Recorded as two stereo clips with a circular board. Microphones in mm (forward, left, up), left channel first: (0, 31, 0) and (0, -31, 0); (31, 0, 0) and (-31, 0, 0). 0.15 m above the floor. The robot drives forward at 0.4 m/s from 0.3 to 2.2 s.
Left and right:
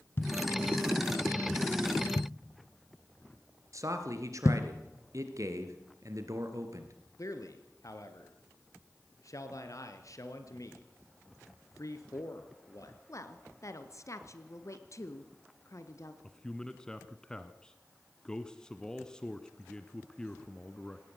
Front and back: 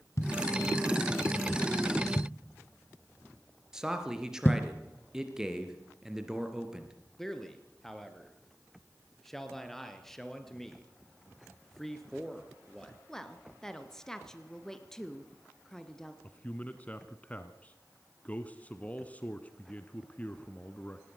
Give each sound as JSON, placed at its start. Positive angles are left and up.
{"t": 0.2, "sound": "a thud", "azimuth_deg": 40, "distance_m": 2.5}
{"t": 3.7, "sound": "a man speaking", "azimuth_deg": -100, "distance_m": 3.0}
{"t": 7.2, "sound": "a man speaking", "azimuth_deg": 85, "distance_m": 3.0}
{"t": 13.1, "sound": "a woman speaking", "azimuth_deg": 80, "distance_m": 2.0}
{"t": 16.2, "sound": "a man speaking", "azimuth_deg": 25, "distance_m": 1.1}